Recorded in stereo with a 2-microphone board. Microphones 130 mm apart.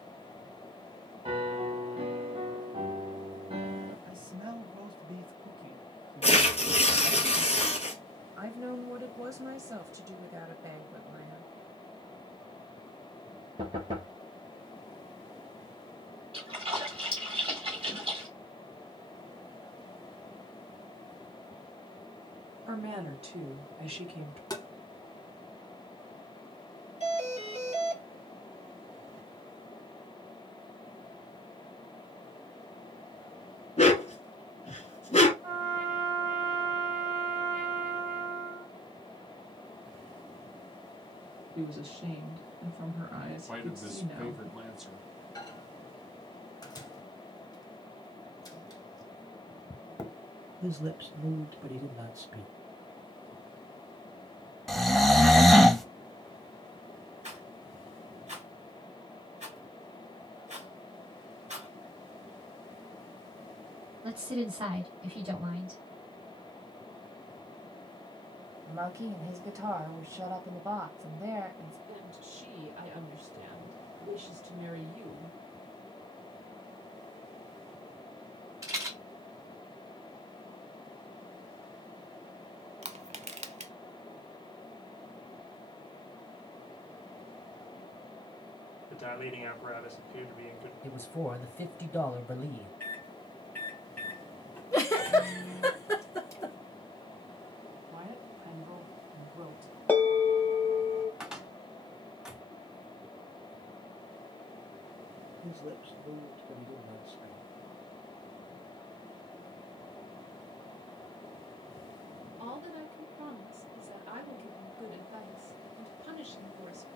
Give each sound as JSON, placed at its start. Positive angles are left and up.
{"t": 1.2, "sound": "a piano", "side_deg": -50, "distance_m": 0.7}
{"t": 4.0, "sound": "a man speaking", "side_deg": -40, "distance_m": 1.4}
{"t": 6.2, "sound": "tearing paper", "side_deg": 55, "distance_m": 1.2}
{"t": 8.4, "sound": "a woman speaking", "side_deg": -25, "distance_m": 1.1}
{"t": 13.6, "sound": "knocking", "side_deg": -45, "distance_m": 2.5}
{"t": 16.3, "sound": "a splash", "side_deg": -45, "distance_m": 2.0}
{"t": 22.7, "sound": "a woman speaking", "side_deg": -50, "distance_m": 1.9}
{"t": 24.5, "sound": "tapping", "side_deg": 30, "distance_m": 0.7}
{"t": 27.0, "sound": "a doorbell", "side_deg": -60, "distance_m": 3.5}
{"t": 33.8, "sound": "a dog barking", "side_deg": 60, "distance_m": 1.3}
{"t": 35.4, "sound": "a trumpet", "side_deg": -60, "distance_m": 4.0}
{"t": 41.5, "sound": "a woman speaking", "side_deg": -50, "distance_m": 2.0}
{"t": 43.5, "sound": "a man speaking", "side_deg": 0, "distance_m": 1.8}
{"t": 45.4, "sound": "a microwave", "side_deg": 30, "distance_m": 0.8}
{"t": 50.6, "sound": "a man speaking", "side_deg": -25, "distance_m": 2.5}
{"t": 54.7, "sound": "snoring", "side_deg": 0, "distance_m": 0.6}
{"t": 57.2, "sound": "a rattle", "side_deg": -65, "distance_m": 3.0}
{"t": 64.0, "sound": "a woman speaking", "side_deg": -45, "distance_m": 2.5}
{"t": 68.7, "sound": "a woman speaking", "side_deg": -25, "distance_m": 1.2}
{"t": 71.9, "sound": "a woman speaking", "side_deg": -55, "distance_m": 4.0}
{"t": 78.6, "sound": "a rattle", "side_deg": -25, "distance_m": 1.9}
{"t": 82.8, "sound": "crushing", "side_deg": -60, "distance_m": 0.6}
{"t": 88.9, "sound": "a man speaking", "side_deg": 55, "distance_m": 1.8}
{"t": 90.8, "sound": "a man speaking", "side_deg": 20, "distance_m": 1.2}
{"t": 92.8, "sound": "a microwave", "side_deg": 15, "distance_m": 1.4}
{"t": 94.7, "sound": "a giggle", "side_deg": 25, "distance_m": 1.4}
{"t": 97.9, "sound": "a woman speaking", "side_deg": -45, "distance_m": 2.0}
{"t": 99.9, "sound": "a bell", "side_deg": 15, "distance_m": 0.9}
{"t": 101.2, "sound": "a cupboard door", "side_deg": -5, "distance_m": 1.0}
{"t": 105.4, "sound": "a man speaking", "side_deg": -45, "distance_m": 3.0}
{"t": 112.4, "sound": "a woman speaking", "side_deg": -50, "distance_m": 3.5}